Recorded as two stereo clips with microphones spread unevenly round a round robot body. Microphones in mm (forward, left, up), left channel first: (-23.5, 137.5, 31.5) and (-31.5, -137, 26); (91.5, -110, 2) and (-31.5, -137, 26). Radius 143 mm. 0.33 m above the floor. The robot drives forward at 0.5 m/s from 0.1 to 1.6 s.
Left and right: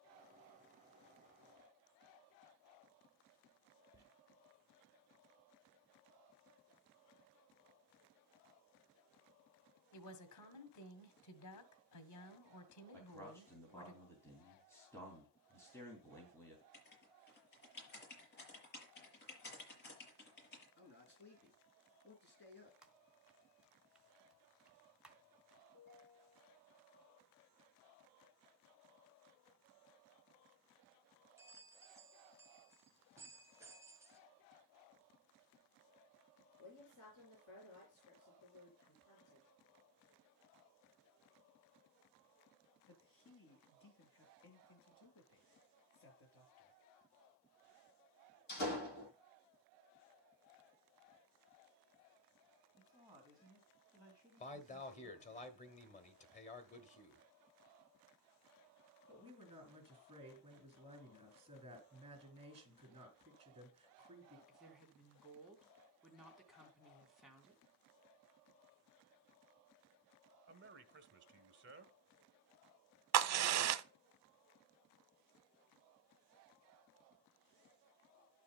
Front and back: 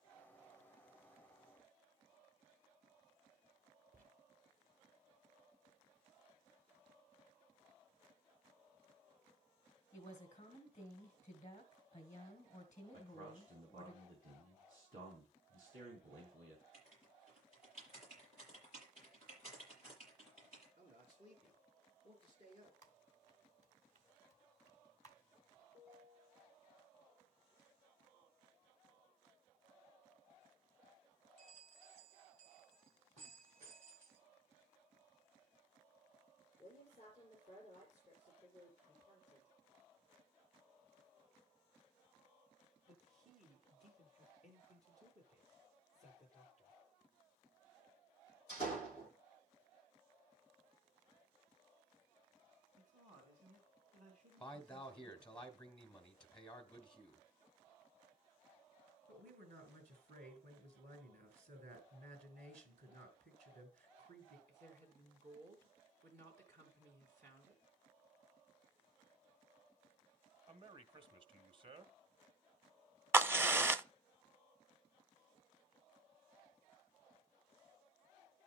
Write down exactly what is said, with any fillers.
It was a common thing to duck a young or timid I boy. I crouched in the bottom of the dinghy, stunned and staring blankly at it. I'm not sleepy. I want to stay up. William sat on the further outskirts of the road and panted. But he didn't have anything to do with it, said the doctor. It's odd, isn't it? And I shouldn't Bide thou here till I bring thee money to pay our good Hugh. But we were not much afraid when it was light enough so that imagination could not picture them creeping. If there had been gold, would not the company have found it? A Merry Christmas to you, sir.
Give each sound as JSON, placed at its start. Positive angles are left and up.
{"t": 3.9, "sound": "a squeak", "azimuth_deg": -170, "distance_m": 3.5}
{"t": 9.9, "sound": "a woman speaking", "azimuth_deg": 80, "distance_m": 2.0}
{"t": 12.9, "sound": "a man speaking", "azimuth_deg": 170, "distance_m": 3.5}
{"t": 16.7, "sound": "writing", "azimuth_deg": 140, "distance_m": 7.0}
{"t": 20.8, "sound": "a man speaking", "azimuth_deg": 140, "distance_m": 6.0}
{"t": 22.8, "sound": "typing on a keyboard", "azimuth_deg": -175, "distance_m": 1.5}
{"t": 25.7, "sound": "a ringtone", "azimuth_deg": 140, "distance_m": 6.0}
{"t": 31.4, "sound": "a bell", "azimuth_deg": -170, "distance_m": 2.0}
{"t": 36.6, "sound": "a woman speaking", "azimuth_deg": 125, "distance_m": 5.0}
{"t": 42.9, "sound": "a man speaking", "azimuth_deg": 130, "distance_m": 8.5}
{"t": 48.5, "sound": "a door slam", "azimuth_deg": 145, "distance_m": 10.0}
{"t": 52.8, "sound": "a man speaking", "azimuth_deg": -165, "distance_m": 3.0}
{"t": 54.4, "sound": "a man speaking", "azimuth_deg": 60, "distance_m": 1.3}
{"t": 59.1, "sound": "a woman speaking", "azimuth_deg": -165, "distance_m": 4.0}
{"t": 64.5, "sound": "a woman speaking", "azimuth_deg": 180, "distance_m": 3.5}
{"t": 70.5, "sound": "a man speaking", "azimuth_deg": -120, "distance_m": 1.3}
{"t": 73.1, "sound": "a crack", "azimuth_deg": -90, "distance_m": 0.8}